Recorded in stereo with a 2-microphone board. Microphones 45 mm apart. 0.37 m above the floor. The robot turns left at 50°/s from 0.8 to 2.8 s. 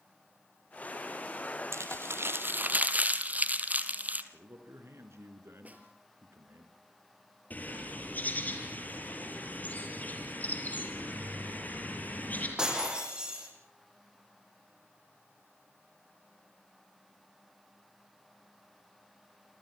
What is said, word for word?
Hold up your hands, you daddy. You command.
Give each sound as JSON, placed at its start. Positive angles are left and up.
{"t": 1.7, "sound": "crumpling", "side_deg": -85, "distance_m": 1.9}
{"t": 4.3, "sound": "a man speaking", "side_deg": -75, "distance_m": 5.0}
{"t": 5.7, "sound": "a snare drum", "side_deg": -35, "distance_m": 5.5}
{"t": 7.5, "sound": "a bird", "side_deg": 40, "distance_m": 8.5}
{"t": 12.6, "sound": "breaking glass", "side_deg": -20, "distance_m": 9.5}